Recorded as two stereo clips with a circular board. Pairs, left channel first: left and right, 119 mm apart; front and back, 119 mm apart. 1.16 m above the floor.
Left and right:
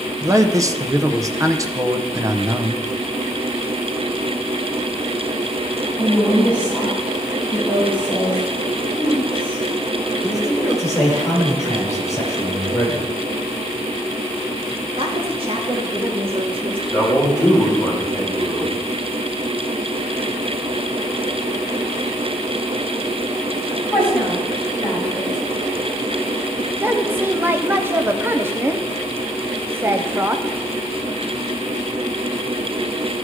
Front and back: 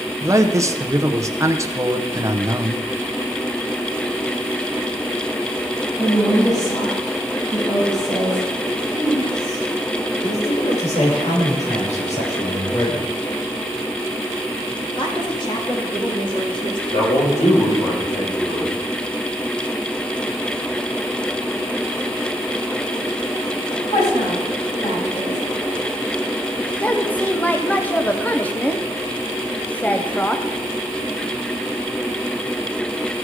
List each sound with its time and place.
0.2 s a man speaking: 130° right, 0.7 m
6.0 s a woman speaking: 10° right, 5 m
10.2 s a man speaking: 25° left, 5 m
15.0 s a woman speaking: 50° right, 2.5 m
16.9 s a man speaking: 15° left, 5 m
23.7 s a woman speaking: 10° left, 5.5 m
26.7 s a woman speaking: 55° right, 0.6 m